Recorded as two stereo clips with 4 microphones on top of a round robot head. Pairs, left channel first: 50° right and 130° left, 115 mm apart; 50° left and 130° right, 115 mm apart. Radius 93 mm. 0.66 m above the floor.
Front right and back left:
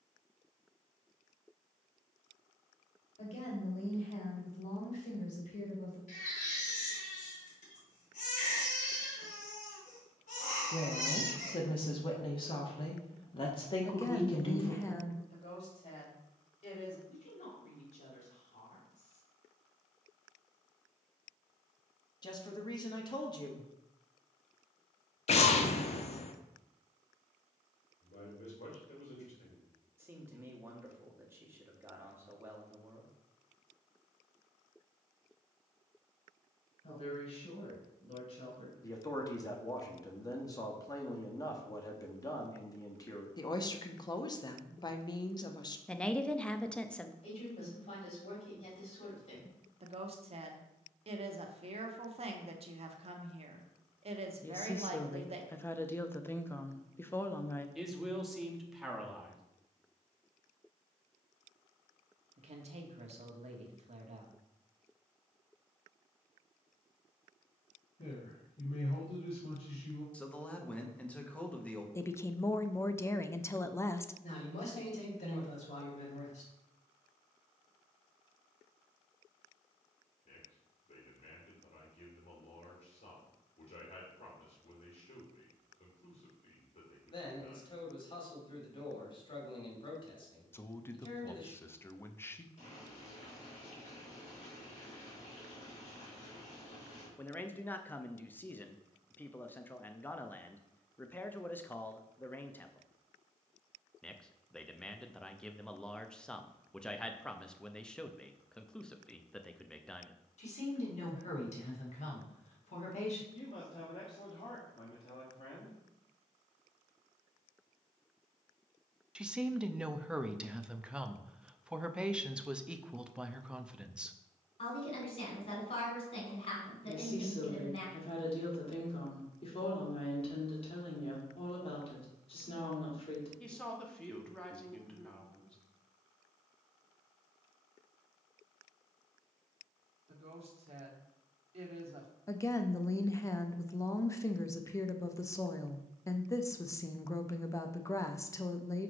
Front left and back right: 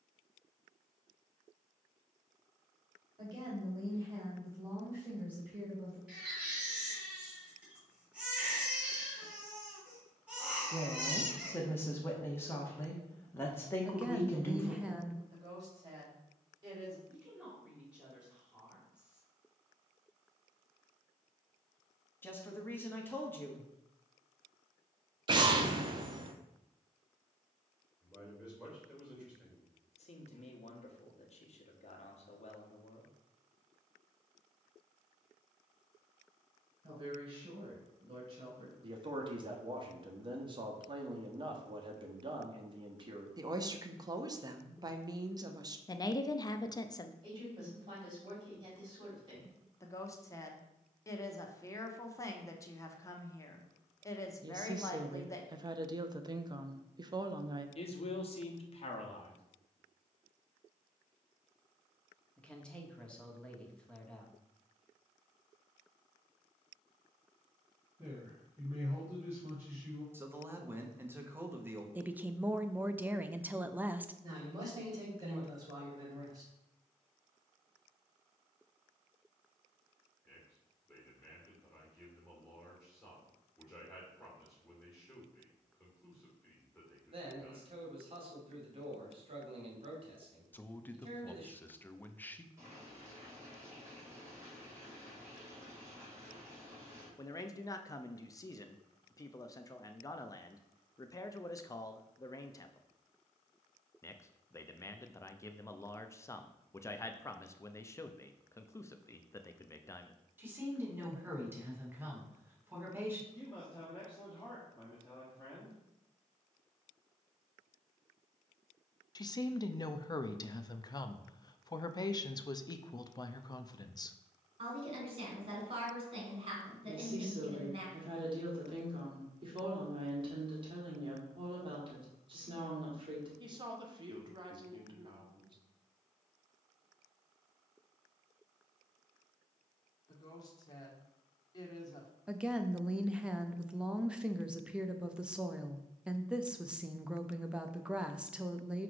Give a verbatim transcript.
Again, the lean hand with long fingers appeared above the... Well, said Missus Whitney softly, let's think Again, what we can do for... Hand. The ghost said, it is, we cannot read each other's hearts. Just for the reason I told you. This part, that was interesting. It seemed to me wonderful that she should have got on so well in the world. How very short, Lord Chelford. The authorities at Washington then saw plainly enough what had been done in the interior. The oyster can close them by means of a... The native inhabitants of... Adrian doesn't find us working at this sort of thing. The ghost said, it is a fearful thing that you have come here. It is you very likely Sylvie, that... I've had a deal to think on. Before long I... His will seemed paralyzed. The cantankerous old lady flared up. There, you may hold it as much as you will. So the lad went and took hold of the old... They became more and more daring until at last... Now you must maintain thin with us while your men rest. And they demanded that I give them a large sum, which I had promised when they showed me, conclusively, that they could... Then his toad was hustled through the door, struggling and protesting. So did the plump the sister when she... When the rains do not come in due season, the people of central Angana land repair to what is called the Rain Temple. Next, they demanded that I give them a large sum, which I had promised when they showed me, conclusively, that they could make diamonds. She seemed in no hurry to have them come, for her patient... You must have an excellent heart, my metallic friend. She seemed in no hurry to have them come, for her patience was equaled by her confidence. All we can understand is that the far worst thing could happen, that anything could have imagined. I've had a deal to think on. Before long I intended telling you all about it. Just now I'm not free to... He saw the field rising in clouds. The ghost said, it is a... Again the lean hand with long fingers appeared above the soil, and this was seen groping about the grass till it laid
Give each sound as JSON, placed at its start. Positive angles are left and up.
{"t": 3.2, "sound": "a woman speaking", "azimuth_deg": -75, "distance_m": 2.5}
{"t": 6.1, "sound": "a baby crying", "azimuth_deg": -50, "distance_m": 3.0}
{"t": 10.7, "sound": "a woman speaking", "azimuth_deg": -15, "distance_m": 1.1}
{"t": 13.8, "sound": "a woman speaking", "azimuth_deg": -65, "distance_m": 0.9}
{"t": 15.3, "sound": "a woman speaking", "azimuth_deg": -75, "distance_m": 3.5}
{"t": 17.1, "sound": "a woman speaking", "azimuth_deg": -50, "distance_m": 3.0}
{"t": 22.2, "sound": "a man speaking", "azimuth_deg": -15, "distance_m": 1.5}
{"t": 25.3, "sound": "an explosion", "azimuth_deg": -80, "distance_m": 0.7}
{"t": 28.0, "sound": "a man speaking", "azimuth_deg": -50, "distance_m": 3.5}
{"t": 30.0, "sound": "a man speaking", "azimuth_deg": 60, "distance_m": 1.4}
{"t": 36.8, "sound": "a woman speaking", "azimuth_deg": -85, "distance_m": 3.5}
{"t": 38.8, "sound": "a man speaking", "azimuth_deg": -100, "distance_m": 1.4}
{"t": 43.4, "sound": "a woman speaking", "azimuth_deg": -90, "distance_m": 0.8}
{"t": 45.9, "sound": "a woman speaking", "azimuth_deg": 25, "distance_m": 0.6}
{"t": 47.2, "sound": "a woman speaking", "azimuth_deg": -80, "distance_m": 3.5}
{"t": 49.8, "sound": "a woman speaking", "azimuth_deg": 110, "distance_m": 1.2}
{"t": 54.4, "sound": "a woman speaking", "azimuth_deg": -110, "distance_m": 0.7}
{"t": 57.8, "sound": "a man speaking", "azimuth_deg": 40, "distance_m": 1.3}
{"t": 62.4, "sound": "a woman speaking", "azimuth_deg": 130, "distance_m": 1.4}
{"t": 68.0, "sound": "a man speaking", "azimuth_deg": -60, "distance_m": 2.0}
{"t": 70.1, "sound": "a man speaking", "azimuth_deg": -110, "distance_m": 1.1}
{"t": 72.0, "sound": "a woman speaking", "azimuth_deg": -80, "distance_m": 0.6}
{"t": 74.2, "sound": "a man speaking", "azimuth_deg": -70, "distance_m": 3.0}
{"t": 80.2, "sound": "a man speaking", "azimuth_deg": -40, "distance_m": 2.5}
{"t": 87.1, "sound": "a man speaking", "azimuth_deg": -95, "distance_m": 2.5}
{"t": 90.5, "sound": "a man speaking", "azimuth_deg": -5, "distance_m": 0.6}
{"t": 92.6, "sound": "boiling", "azimuth_deg": -65, "distance_m": 3.5}
{"t": 97.2, "sound": "a man speaking", "azimuth_deg": 15, "distance_m": 0.5}
{"t": 104.0, "sound": "a man speaking", "azimuth_deg": 25, "distance_m": 0.5}
{"t": 110.4, "sound": "a woman speaking", "azimuth_deg": -60, "distance_m": 2.0}
{"t": 113.3, "sound": "a man speaking", "azimuth_deg": -20, "distance_m": 1.6}
{"t": 119.2, "sound": "a woman speaking", "azimuth_deg": 55, "distance_m": 0.6}
{"t": 124.6, "sound": "a woman speaking", "azimuth_deg": -85, "distance_m": 3.0}
{"t": 126.8, "sound": "a woman speaking", "azimuth_deg": -85, "distance_m": 1.9}
{"t": 133.4, "sound": "a woman speaking", "azimuth_deg": -130, "distance_m": 1.3}
{"t": 140.1, "sound": "a woman speaking", "azimuth_deg": 105, "distance_m": 1.6}
{"t": 142.3, "sound": "a woman speaking", "azimuth_deg": -60, "distance_m": 0.7}